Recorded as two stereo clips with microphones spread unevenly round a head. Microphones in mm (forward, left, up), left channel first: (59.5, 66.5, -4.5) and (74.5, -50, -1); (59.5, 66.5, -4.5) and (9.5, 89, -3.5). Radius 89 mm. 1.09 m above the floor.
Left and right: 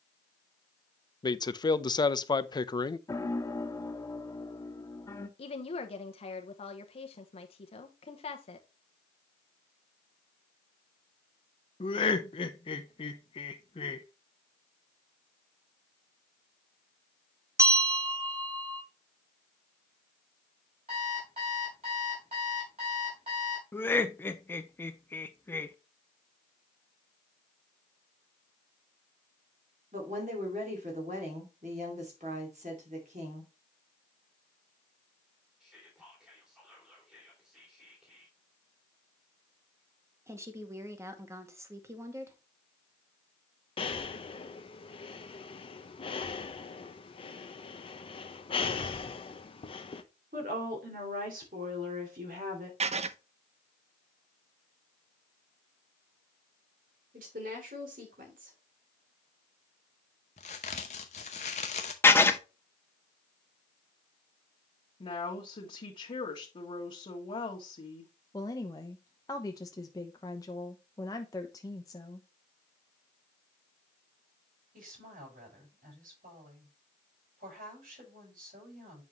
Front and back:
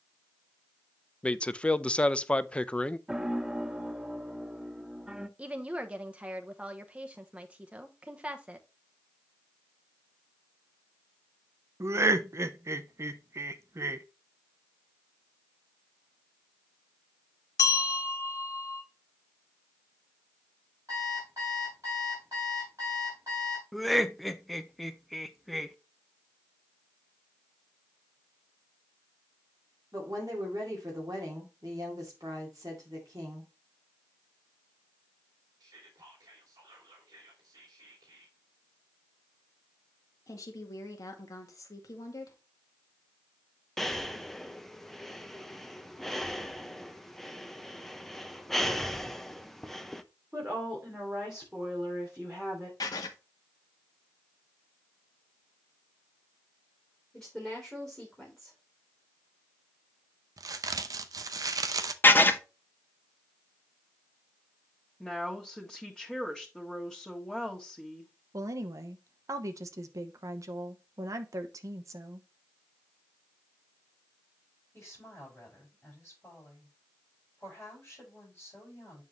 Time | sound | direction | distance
1.2 | a man speaking | 45° left | 0.7 m
3.1 | a piano | 105° left | 0.6 m
5.4 | a woman speaking | 90° left | 1.0 m
11.8 | laughter | 140° left | 0.7 m
17.6 | a bell | 20° right | 1.8 m
20.9 | an alarm clock | 140° right | 3.5 m
23.7 | laughter | 60° left | 0.7 m
29.9 | a woman speaking | 135° right | 2 m
35.6 | whispering | 170° right | 2.5 m
40.3 | a woman speaking | 15° right | 1.8 m
43.8 | breathing | 60° left | 0.9 m
50.3 | a woman speaking | 120° right | 2.5 m
52.8 | writing | 50° right | 0.6 m
57.1 | a woman speaking | 110° right | 3 m
60.4 | a crack | 155° left | 0.7 m
62.0 | writing | 25° left | 1.1 m
65.0 | a woman speaking | 60° left | 1.8 m
68.3 | a woman speaking | 165° left | 0.9 m
74.7 | a woman speaking | 105° right | 5.5 m